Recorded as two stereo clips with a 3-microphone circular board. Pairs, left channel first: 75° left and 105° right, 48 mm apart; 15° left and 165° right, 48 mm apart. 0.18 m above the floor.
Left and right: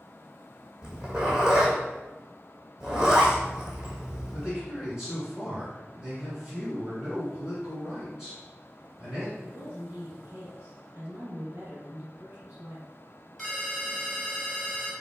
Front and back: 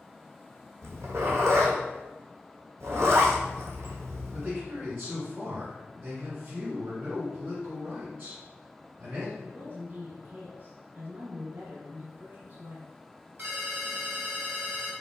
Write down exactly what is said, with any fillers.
But they carried so far, they had few or no political rights. Annette? It wasn't easy chaos, and none knew better than to purchase life.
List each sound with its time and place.
0.8 s a zipper: straight behind, 1.4 m
4.3 s a man speaking: straight behind, 1.8 m
9.4 s a woman speaking: 165° right, 1.4 m
13.4 s a ringtone: 155° left, 1.8 m